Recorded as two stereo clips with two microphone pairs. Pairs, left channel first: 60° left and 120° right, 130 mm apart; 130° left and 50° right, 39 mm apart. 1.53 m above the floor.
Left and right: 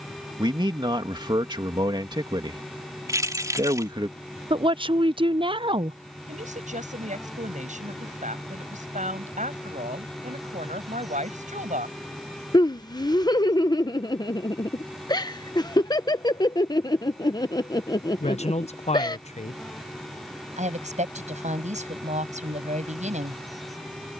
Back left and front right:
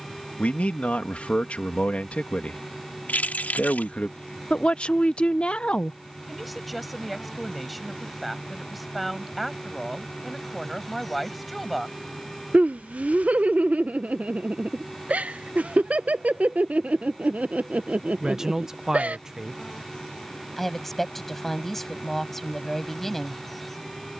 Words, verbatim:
We need not refer to remote antiquity. There we could have... But what shall we do now? Can you suggest any explanation of the fact that it was found, after all, in a corner of my wife's drill box? Reginald's quietly. I have expected to find these footmarks from the very beginning.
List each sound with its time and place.
0.4 s a man speaking: 175° right
3.1 s keys jangling: 175° left
4.5 s a woman speaking: 170° right
6.3 s a woman speaking: 140° right
12.5 s laughter: straight ahead
18.2 s a man speaking: 25° left
20.6 s a woman speaking: 145° right